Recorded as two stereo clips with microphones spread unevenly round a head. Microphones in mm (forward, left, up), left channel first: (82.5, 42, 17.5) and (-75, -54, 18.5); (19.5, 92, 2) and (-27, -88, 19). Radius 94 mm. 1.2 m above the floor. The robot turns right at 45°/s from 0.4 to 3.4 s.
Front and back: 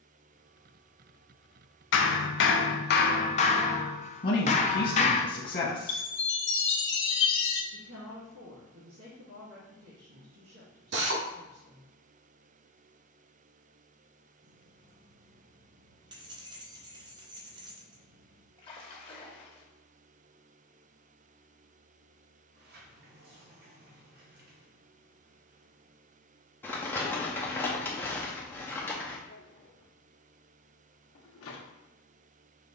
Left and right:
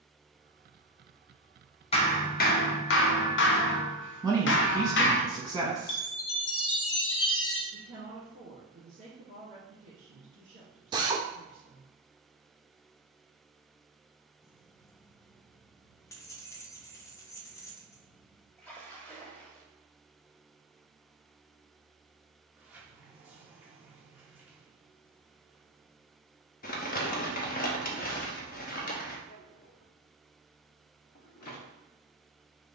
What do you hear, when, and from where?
1.9 s hammering: 20° left, 0.5 m; by 5.2 s 85° left, 0.5 m
4.2 s a woman speaking: 10° right, 0.9 m
5.9 s a chime: 60° left, 0.8 m
7.7 s a woman speaking: 150° right, 1.8 m
10.9 s a drill: 170° right, 0.7 m
14.4 s keys jangling: 150° left, 0.6 m
18.6 s a splash: 10° right, 0.8 m
22.5 s a sliding door: 175° left, 0.8 m
26.6 s crumpling: 110° left, 0.7 m
29.3 s a drawer: 35° left, 1.0 m